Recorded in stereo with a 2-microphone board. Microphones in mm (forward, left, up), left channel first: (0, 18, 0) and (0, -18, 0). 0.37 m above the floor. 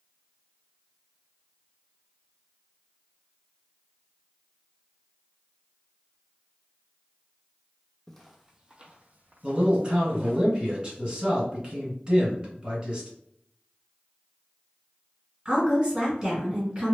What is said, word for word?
The little town of Olympia to the south became dimmed by distant. I'll go slap down and come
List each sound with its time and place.
8.1 s footsteps: 5° left (ahead or behind), 0.6 m; by 10.4 s 65° right (ahead or behind), 1.0 m
9.4 s a man speaking: 30° right (ahead or behind), 1.6 m
15.4 s a woman speaking: 25° right (ahead or behind), 1.7 m